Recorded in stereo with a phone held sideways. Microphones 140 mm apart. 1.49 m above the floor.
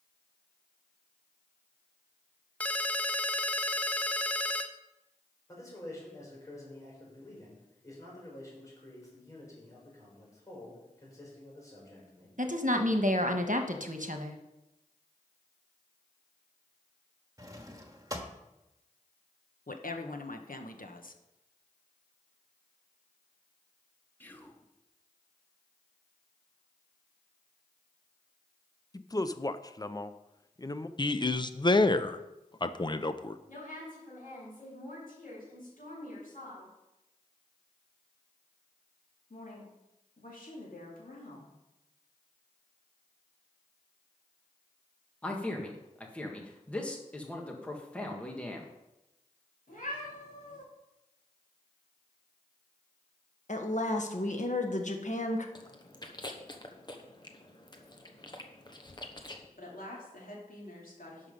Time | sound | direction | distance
2.6 | a ringtone | 10° left (ahead or behind) | 0.6 m
5.5 | a man speaking | 25° left (ahead or behind) | 5 m
12.4 | a woman speaking | 65° right (ahead or behind) | 1.1 m
17.4 | a drawer | 25° right (ahead or behind) | 1.1 m
19.7 | a woman speaking | 80° left | 1.1 m
24.2 | whispering | 10° left (ahead or behind) | 1.1 m
28.9 | a man speaking | 25° left (ahead or behind) | 0.6 m
31.0 | a man speaking | 30° left (ahead or behind) | 0.6 m
33.5 | a woman speaking | 75° left (ahead or behind) | 6.5 m
39.3 | a woman speaking | 85° left | 3 m
45.2 | a man speaking | 10° left (ahead or behind) | 1.7 m
49.7 | a cat meowing | 75° left (ahead or behind) | 3.5 m
53.5 | a woman speaking | 60° left (ahead or behind) | 1.4 m
55.5 | chewing | 30° left (ahead or behind) | 1.0 m
59.6 | a woman speaking | 85° left | 3 m